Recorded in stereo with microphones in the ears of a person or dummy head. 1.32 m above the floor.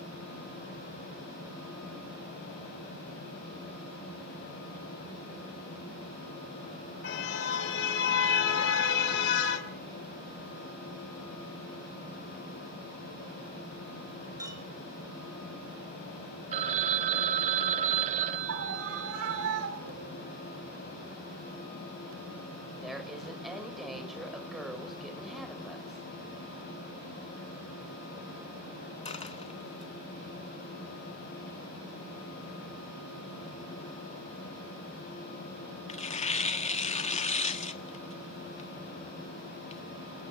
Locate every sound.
7.0 s a car horn: 65° left (ahead or behind), 4 m
14.4 s a clink: 25° right (ahead or behind), 1.9 m
16.5 s a phone ringing: 30° right (ahead or behind), 1.2 m
18.5 s a scream: 65° right (ahead or behind), 9 m
22.8 s a woman speaking: 10° right (ahead or behind), 5.5 m
29.1 s a dropped coin: 25° left (ahead or behind), 2.5 m
35.9 s tearing paper: 30° left (ahead or behind), 1.1 m